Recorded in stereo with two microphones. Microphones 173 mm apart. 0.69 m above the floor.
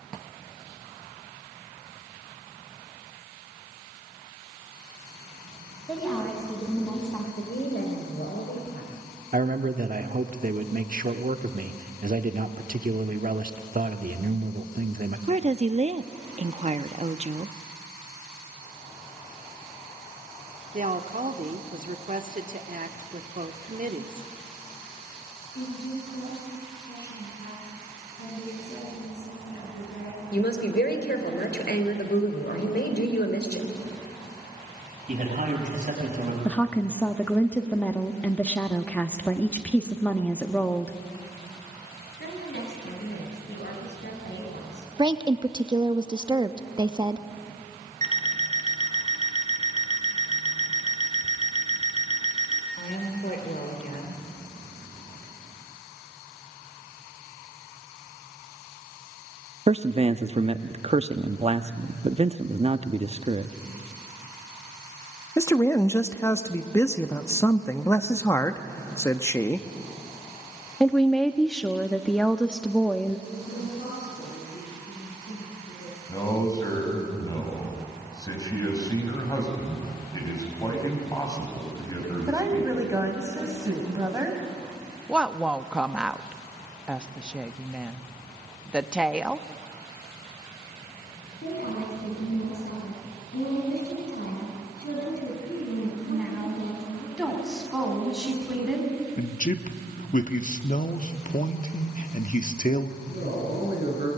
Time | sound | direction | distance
5.9 | a woman speaking | 20° left (ahead or behind) | 5 m
7.4 | a woman speaking | 70° left (ahead or behind) | 3 m
9.3 | a man speaking | 55° right (ahead or behind) | 1.3 m
15.3 | a woman speaking | 40° right (ahead or behind) | 0.7 m
20.7 | a woman speaking | 50° right (ahead or behind) | 1.5 m
25.6 | a woman speaking | 70° left (ahead or behind) | 8 m
30.3 | a woman speaking | 70° left (ahead or behind) | 3 m
35.1 | a man speaking | 50° right (ahead or behind) | 5 m
36.5 | a woman speaking | 10° left (ahead or behind) | 1.0 m
42.2 | a woman speaking | 80° left | 6 m
45.0 | a woman speaking | 25° right (ahead or behind) | 0.8 m
48.0 | an alarm clock | 45° right (ahead or behind) | 2 m
52.8 | a woman speaking | 55° left (ahead or behind) | 3 m
59.7 | a man speaking | 35° right (ahead or behind) | 0.7 m
65.4 | a man speaking | 15° left (ahead or behind) | 0.8 m
70.8 | a woman speaking | 5° left (ahead or behind) | 0.7 m
73.3 | a woman speaking | 75° left (ahead or behind) | 9 m
76.1 | a man speaking | 20° left (ahead or behind) | 5.5 m
82.3 | a woman speaking | 15° right (ahead or behind) | 4 m
85.1 | a woman speaking | 5° right (ahead or behind) | 0.6 m
91.4 | a woman speaking | 75° left (ahead or behind) | 5 m
96.1 | a woman speaking | 5° right (ahead or behind) | 6.5 m
99.2 | a man speaking | 50° left (ahead or behind) | 1.3 m
103.1 | a man speaking | 75° left (ahead or behind) | 7 m